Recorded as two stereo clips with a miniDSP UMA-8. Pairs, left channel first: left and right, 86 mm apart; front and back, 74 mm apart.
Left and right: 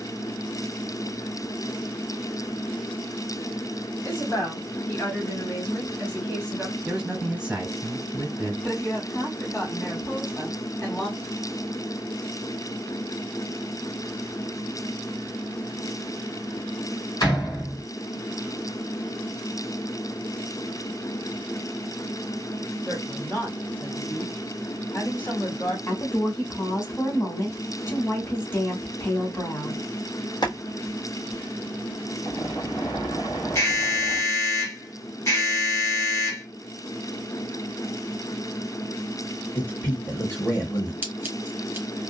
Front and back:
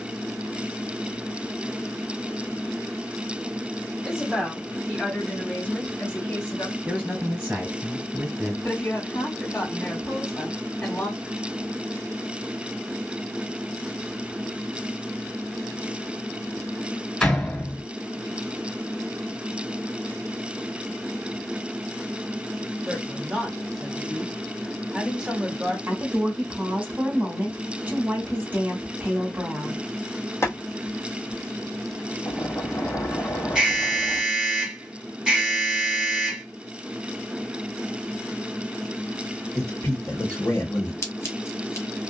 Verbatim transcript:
Isabel, he uttered in amazement as he cased it up. There was nothing inside. With it. But if you have not forgotten Mariposa and want... Certainly not, said the youth, having some regard... At the door he paused for a moment to wipe his damp, pale brow. It's Pete that looks red, wasn't it?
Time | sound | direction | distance
4.0 | a woman speaking | 110° left | 1.7 m
6.8 | a man speaking | 155° right | 1.0 m
8.6 | a woman speaking | 50° left | 1.9 m
17.2 | a door slam | 80° left | 1.9 m
22.9 | a woman speaking | 130° left | 1.3 m
25.9 | a woman speaking | 135° left | 1.3 m
30.4 | boiling | 55° left | 1.4 m
33.5 | an alarm | 115° left | 1.5 m
39.5 | a man speaking | 35° left | 1.5 m
41.0 | scissors | 25° right | 1.2 m